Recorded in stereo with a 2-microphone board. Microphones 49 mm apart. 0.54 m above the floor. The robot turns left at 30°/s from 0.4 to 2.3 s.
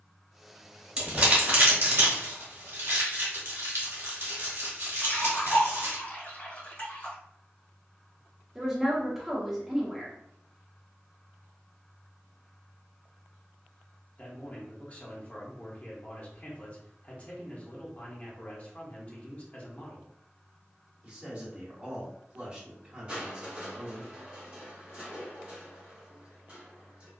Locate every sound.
1.0 s crumpling: 30° right (ahead or behind), 1.0 m; by 6.0 s 65° right (ahead or behind), 1.0 m
5.0 s a splash: 35° left (ahead or behind), 1.4 m
8.6 s a woman speaking: 10° right (ahead or behind), 0.8 m
14.2 s a man speaking: 30° left (ahead or behind), 0.8 m
21.0 s a man speaking: 20° right (ahead or behind), 1.4 m
23.1 s crushing: 25° right (ahead or behind), 1.3 m